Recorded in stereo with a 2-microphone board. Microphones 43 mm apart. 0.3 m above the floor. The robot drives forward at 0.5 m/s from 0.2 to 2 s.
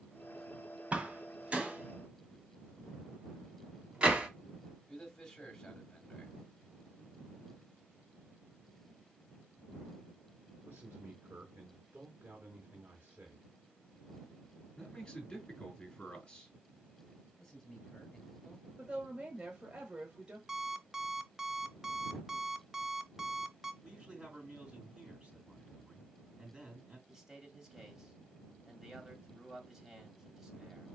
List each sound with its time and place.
0.9 s a door slam: 30° right (ahead or behind), 1.3 m; by 4.3 s 25° right (ahead or behind), 1.7 m
4.9 s a man speaking: 20° left (ahead or behind), 2 m
10.6 s a man speaking: 40° right (ahead or behind), 2.5 m
14.8 s a man speaking: 20° left (ahead or behind), 2.5 m
17.4 s a man speaking: 10° left (ahead or behind), 3 m
18.8 s a woman speaking: 25° right (ahead or behind), 1.4 m
20.5 s an alarm clock: 10° right (ahead or behind), 0.6 m
23.8 s a man speaking: 15° right (ahead or behind), 4.5 m
27.1 s a man speaking: 10° right (ahead or behind), 1.8 m